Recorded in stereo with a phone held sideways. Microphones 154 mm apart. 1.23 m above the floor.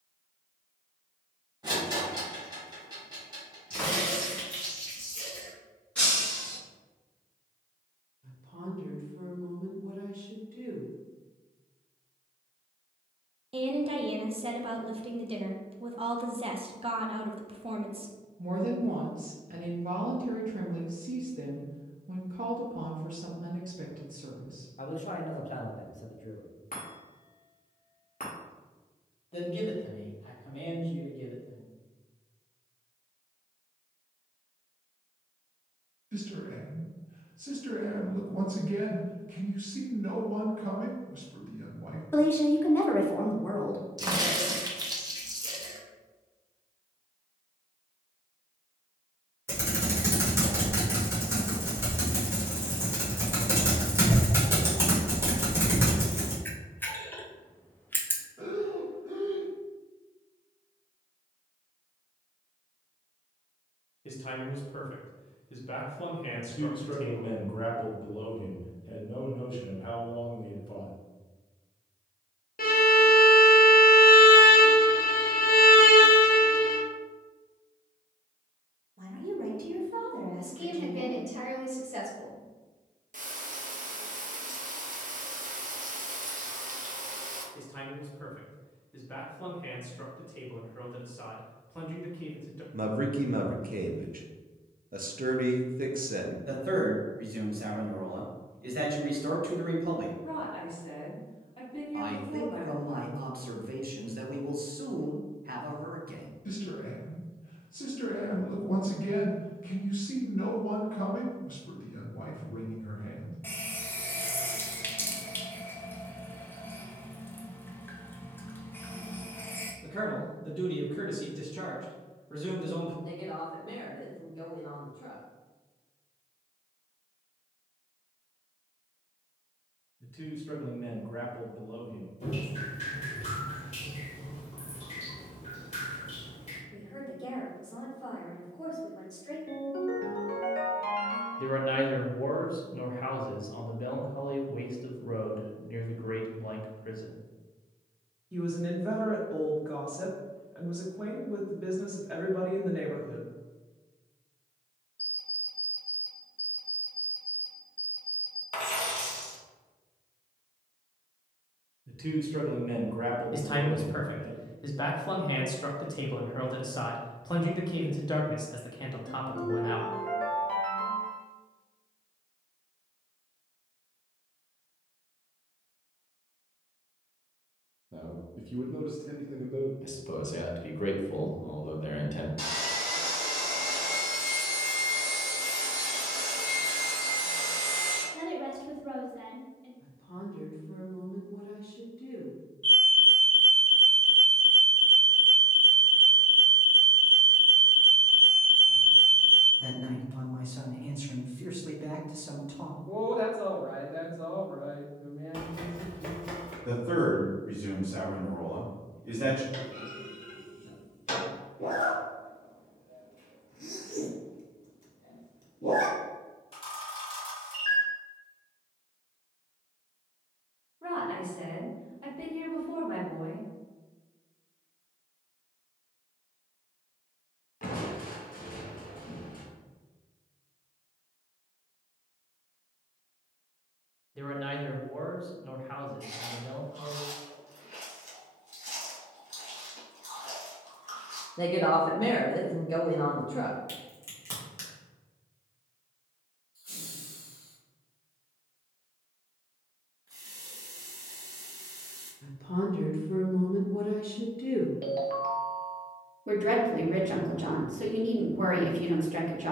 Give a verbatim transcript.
I pondered for a moment what I should do. Anne and Diana set about lifting the dinner, with all the zest gone out of the performance. More than once, an involuntary trembling seized them when called upon for some unexpected service. I will try another plan then, said the Druid. Then give it to me. I command you to give it to me. Sister Anne, Sister Anne, look once again. Can you see no one coming? Whispered the young wife. Felicia, you can never reform the world. His timing was perfect. His back-flung hand struck the table. Two struggling men grappled below him, had no notion of how long they had fought. Why don't you write to your father? The scheme had been entirely successful. His timing was perfect. His back-flung hand struck the table and hurled it aside, plunging the cave into dark. Mavriki Mavrikevich, a sturdy, thick-set. The third, resumed Savonarola, is that you restore to the Republic. Rot, I said. I've been here I before. I think by from now. my observations that we will soon have a hurricane. Sister Anne, Sister Anne, look once again. Can you see no one coming? Whispered the young wife, wringing her hands. The colonel, the duty of courtesy discharged, resumed his own. They get off at Meredith and go in on the truck. The two struggling men grappled below him. We heard the garret was on fire, and of course we went straight. There are neither wharves nor houses on the melancholy waste of road near the great blank prison. He was an inveterate old gossip, and was acquainted with the business of everybody in the neighborhood. The two struggling men grappled. His timing was perfect. His back-flung hand struck the table and hurled it aside, plunging the cave into darkness as the candle toppled and went out. Now, if you had noticed anything about... I suppose I ought to be grateful, although their intent... Let it rest with Rose, then. And... I pondered for a moment what I should do. That night, upon my son answering fiercely back to some taunt. Whoa, that's all right, that's all right. The man The third, resumed Savonarola, is that... Rot, I said. I've been here before, my boy. There were neither wharves nor houses on the melancholy. They get off at Meredith and go in on the truck. I pondered for a moment what I should do. We're dreadfully rich, Uncle John, so you needn't worry if you don't strike a job.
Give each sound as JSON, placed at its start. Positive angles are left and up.
{"t": 1.6, "sound": "a rattle", "side_deg": -30, "distance_m": 1.3}
{"t": 3.7, "sound": "a crack", "side_deg": 10, "distance_m": 1.8}
{"t": 6.0, "sound": "breaking glass", "side_deg": 10, "distance_m": 1.9}
{"t": 8.2, "sound": "a woman speaking", "side_deg": -65, "distance_m": 1.2}
{"t": 13.5, "sound": "a woman speaking", "side_deg": -40, "distance_m": 0.6}
{"t": 18.4, "sound": "a woman speaking", "side_deg": -60, "distance_m": 0.7}
{"t": 24.8, "sound": "a man speaking", "side_deg": 55, "distance_m": 0.7}
{"t": 26.7, "sound": "a chime", "side_deg": 60, "distance_m": 1.4}
{"t": 29.3, "sound": "a man speaking", "side_deg": 40, "distance_m": 1.5}
{"t": 36.1, "sound": "a man speaking", "side_deg": -55, "distance_m": 1.1}
{"t": 42.1, "sound": "a woman speaking", "side_deg": 15, "distance_m": 0.8}
{"t": 44.0, "sound": "a crack", "side_deg": -25, "distance_m": 0.7}
{"t": 49.5, "sound": "typing on a keyboard", "side_deg": -15, "distance_m": 1.3}
{"t": 56.5, "sound": "a camera shutter", "side_deg": 15, "distance_m": 0.6}
{"t": 58.4, "sound": "breathing", "side_deg": -20, "distance_m": 1.0}
{"t": 64.0, "sound": "a man speaking", "side_deg": 45, "distance_m": 1.0}
{"t": 66.4, "sound": "a man speaking", "side_deg": 35, "distance_m": 0.8}
{"t": 72.6, "sound": "a violin", "side_deg": 70, "distance_m": 0.6}
{"t": 79.0, "sound": "a woman speaking", "side_deg": -70, "distance_m": 1.1}
{"t": 80.4, "sound": "a woman speaking", "side_deg": -45, "distance_m": 1.5}
{"t": 83.1, "sound": "frying", "side_deg": -60, "distance_m": 0.6}
{"t": 87.5, "sound": "a man speaking", "side_deg": 10, "distance_m": 1.4}
{"t": 92.7, "sound": "a man speaking", "side_deg": -65, "distance_m": 0.6}
{"t": 96.5, "sound": "a man speaking", "side_deg": -85, "distance_m": 1.0}
{"t": 100.2, "sound": "a woman speaking", "side_deg": 35, "distance_m": 1.6}
{"t": 101.9, "sound": "a man speaking", "side_deg": -80, "distance_m": 0.8}
{"t": 106.5, "sound": "a man speaking", "side_deg": 60, "distance_m": 0.7}
{"t": 113.4, "sound": "a running tap", "side_deg": 15, "distance_m": 0.5}
{"t": 119.8, "sound": "a man speaking", "side_deg": 5, "distance_m": 1.7}
{"t": 123.0, "sound": "a woman speaking", "side_deg": 25, "distance_m": 1.5}
{"t": 130.0, "sound": "a man speaking", "side_deg": 15, "distance_m": 1.5}
{"t": 132.2, "sound": "dripping", "side_deg": 50, "distance_m": 1.1}
{"t": 136.7, "sound": "a woman speaking", "side_deg": 25, "distance_m": 1.9}
{"t": 139.5, "sound": "a ringtone", "side_deg": 75, "distance_m": 0.8}
{"t": 141.4, "sound": "a man speaking", "side_deg": 70, "distance_m": 0.7}
{"t": 148.3, "sound": "a woman speaking", "side_deg": -10, "distance_m": 0.8}
{"t": 155.0, "sound": "an alarm clock", "side_deg": 40, "distance_m": 1.9}
{"t": 158.5, "sound": "a dropped coin", "side_deg": 45, "distance_m": 1.5}
{"t": 161.9, "sound": "a man speaking", "side_deg": -75, "distance_m": 0.9}
{"t": 163.3, "sound": "a man speaking", "side_deg": 30, "distance_m": 0.7}
{"t": 169.1, "sound": "a ringtone", "side_deg": 5, "distance_m": 0.9}
{"t": 177.9, "sound": "a man speaking", "side_deg": -40, "distance_m": 0.5}
{"t": 179.8, "sound": "a man speaking", "side_deg": 55, "distance_m": 0.6}
{"t": 182.4, "sound": "sawing", "side_deg": 80, "distance_m": 1.4}
{"t": 188.1, "sound": "a woman speaking", "side_deg": -25, "distance_m": 0.9}
{"t": 189.8, "sound": "a woman speaking", "side_deg": 85, "distance_m": 1.2}
{"t": 192.6, "sound": "a fire alarm", "side_deg": 10, "distance_m": 1.3}
{"t": 199.6, "sound": "a man speaking", "side_deg": -15, "distance_m": 0.9}
{"t": 202.9, "sound": "a woman speaking", "side_deg": -25, "distance_m": 1.8}
{"t": 205.3, "sound": "running footsteps", "side_deg": 35, "distance_m": 1.4}
{"t": 206.7, "sound": "a man speaking", "side_deg": -20, "distance_m": 1.8}
{"t": 209.5, "sound": "a clunk", "side_deg": 50, "distance_m": 1.6}
{"t": 211.6, "sound": "a zipper", "side_deg": 60, "distance_m": 1.6}
{"t": 216.5, "sound": "a camera shutter", "side_deg": 35, "distance_m": 1.4}
{"t": 220.8, "sound": "a woman speaking", "side_deg": -35, "distance_m": 2.0}
{"t": 227.6, "sound": "crushing", "side_deg": 65, "distance_m": 0.8}
{"t": 234.2, "sound": "a man speaking", "side_deg": 0, "distance_m": 0.9}
{"t": 236.0, "sound": "chewing", "side_deg": -50, "distance_m": 1.6}
{"t": 241.4, "sound": "a woman speaking", "side_deg": 25, "distance_m": 0.5}
{"t": 243.7, "sound": "a crack", "side_deg": -20, "distance_m": 1.4}
{"t": 246.6, "sound": "laughter", "side_deg": 80, "distance_m": 1.7}
{"t": 250.1, "sound": "a running tap", "side_deg": -25, "distance_m": 0.8}
{"t": 252.2, "sound": "a woman speaking", "side_deg": 75, "distance_m": 1.0}
{"t": 254.8, "sound": "a ringtone", "side_deg": -65, "distance_m": 0.6}
{"t": 256.3, "sound": "a woman speaking", "side_deg": -55, "distance_m": 0.9}